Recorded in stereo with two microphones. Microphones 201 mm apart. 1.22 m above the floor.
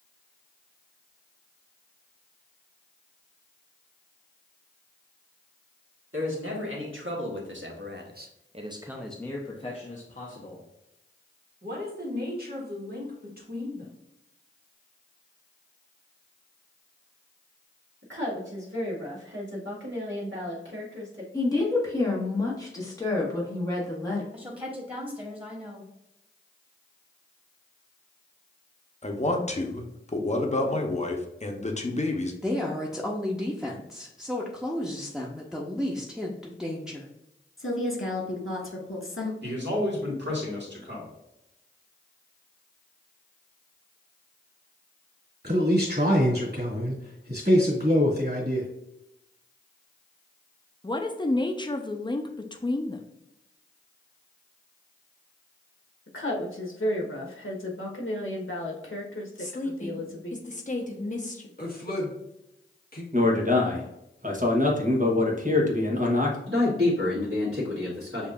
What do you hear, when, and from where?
6.1 s a man speaking: 75° right (ahead or behind), 1.7 m; by 10.7 s 45° left (ahead or behind), 1.2 m
11.6 s a woman speaking: 50° right (ahead or behind), 1.6 m
18.0 s a woman speaking: 65° right (ahead or behind), 1.5 m
21.3 s a woman speaking: 15° left (ahead or behind), 1.6 m
24.3 s a woman speaking: 25° right (ahead or behind), 1.0 m
29.0 s a man speaking: 35° left (ahead or behind), 0.7 m
32.4 s a woman speaking: 5° right (ahead or behind), 0.6 m
37.6 s a woman speaking: 80° left, 1.8 m
39.4 s a man speaking: 60° right (ahead or behind), 1.7 m
45.4 s a man speaking: 50° right (ahead or behind), 2.0 m
50.8 s a woman speaking: 20° left (ahead or behind), 0.5 m
56.1 s a woman speaking: 80° left, 1.2 m
59.4 s a woman speaking: 35° left (ahead or behind), 1.0 m
61.6 s a man speaking: 45° left (ahead or behind), 1.5 m
63.1 s a man speaking: 40° right (ahead or behind), 1.1 m
66.5 s a man speaking: 80° right, 1.8 m